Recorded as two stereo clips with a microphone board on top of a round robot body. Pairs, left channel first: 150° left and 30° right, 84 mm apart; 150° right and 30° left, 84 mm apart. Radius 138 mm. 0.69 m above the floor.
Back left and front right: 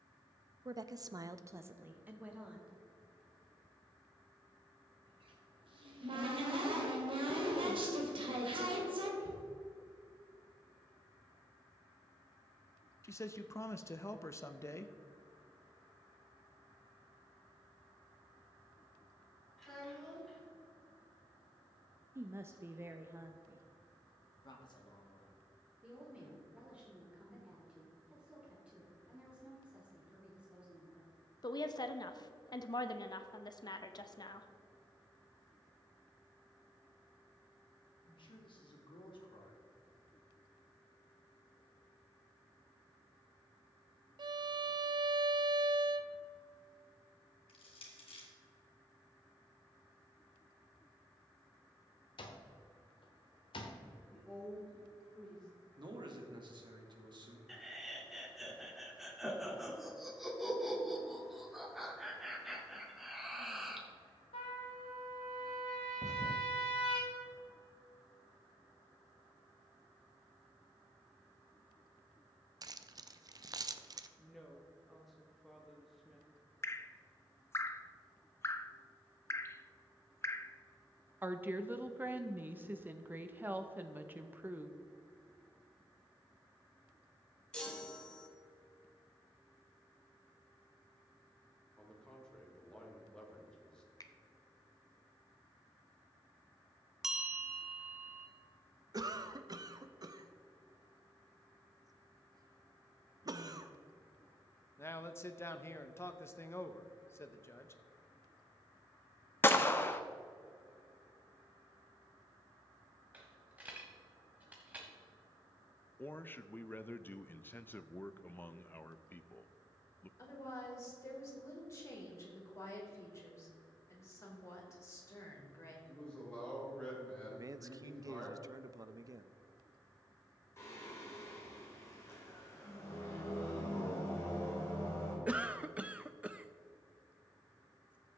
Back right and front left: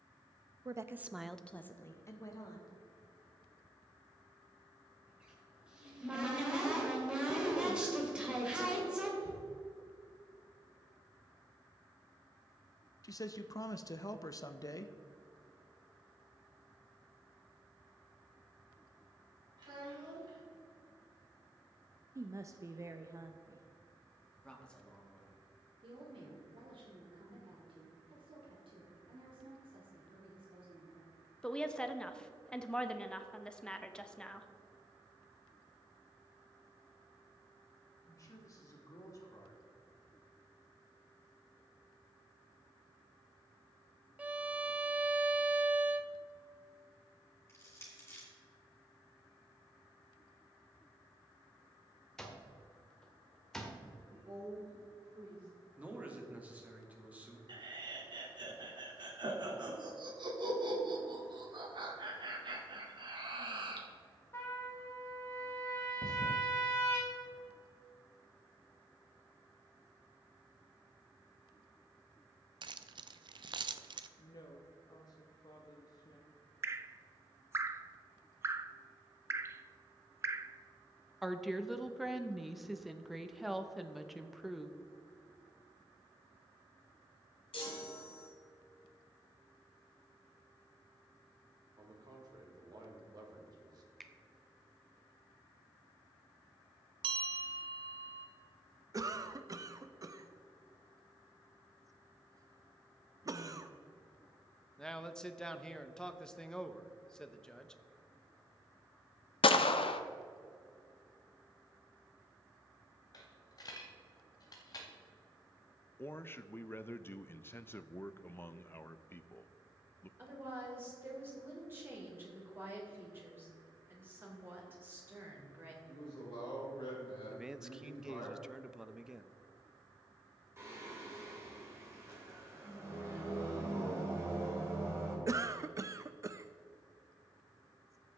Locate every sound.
0.7 s a woman speaking: straight ahead, 0.7 m; by 2.8 s 105° right, 1.4 m
5.1 s a cupboard door: 50° right, 1.8 m
9.2 s a cupboard door: 95° right, 3 m
13.0 s a man speaking: 170° right, 0.7 m
19.6 s a child speaking: 65° left, 3.5 m
22.1 s a woman speaking: 10° left, 0.8 m
24.4 s a man speaking: 135° left, 2 m
25.8 s a woman speaking: 45° left, 2.5 m
31.4 s a woman speaking: 130° left, 1.0 m
38.0 s a man speaking: 160° left, 2.5 m
44.2 s a violin: 40° right, 0.5 m
47.5 s crushing: 150° left, 2.5 m
52.2 s an alarm clock: 125° left, 1.3 m
54.1 s a woman speaking: 70° left, 3 m
55.8 s a man speaking: 40° right, 2 m
57.5 s laughter: 55° left, 2.5 m
64.3 s a trumpet: 145° left, 0.7 m
66.0 s a thud: 115° right, 0.6 m
72.6 s keys jangling: 10° left, 0.6 m
74.2 s a woman speaking: 120° right, 1.2 m
76.6 s dripping: 90° left, 0.5 m
81.2 s a woman speaking: 55° right, 1.0 m
87.5 s a chime: 130° right, 1.9 m
91.8 s a man speaking: 70° left, 2 m
94.0 s a finger snap: 125° left, 1.0 m
97.0 s a bell: 55° left, 1.0 m
98.9 s a cough: 5° right, 0.8 m
104.8 s a man speaking: 135° left, 0.9 m
109.4 s a gunshot: 145° right, 0.6 m
113.1 s a dropped coin: 105° right, 0.8 m
116.0 s a man speaking: 175° right, 0.6 m
120.2 s a woman speaking: 95° left, 3 m
125.8 s a man speaking: 135° right, 4 m
127.3 s a man speaking: 50° right, 0.5 m
130.6 s singing: 90° left, 2 m
135.3 s a cough: 35° left, 0.5 m